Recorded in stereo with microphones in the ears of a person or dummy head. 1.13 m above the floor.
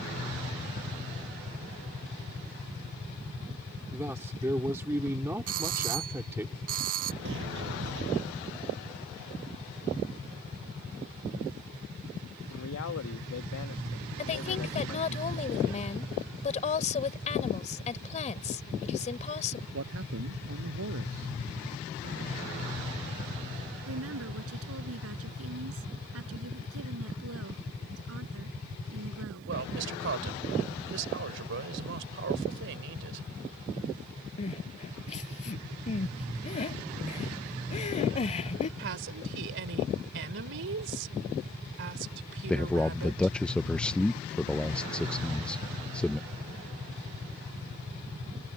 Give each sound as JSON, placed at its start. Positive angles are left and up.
{"t": 3.9, "sound": "a man speaking", "side_deg": -15}
{"t": 5.5, "sound": "a doorbell", "side_deg": -40}
{"t": 7.2, "sound": "a sliding door", "side_deg": -65}
{"t": 12.5, "sound": "a man speaking", "side_deg": 85}
{"t": 14.2, "sound": "a woman speaking", "side_deg": 35}
{"t": 19.7, "sound": "a man speaking", "side_deg": -75}
{"t": 23.9, "sound": "a woman speaking", "side_deg": -85}
{"t": 29.5, "sound": "a man speaking", "side_deg": -65}
{"t": 34.4, "sound": "crying", "side_deg": 35}
{"t": 38.8, "sound": "a woman speaking", "side_deg": -70}
{"t": 42.5, "sound": "a man speaking", "side_deg": 5}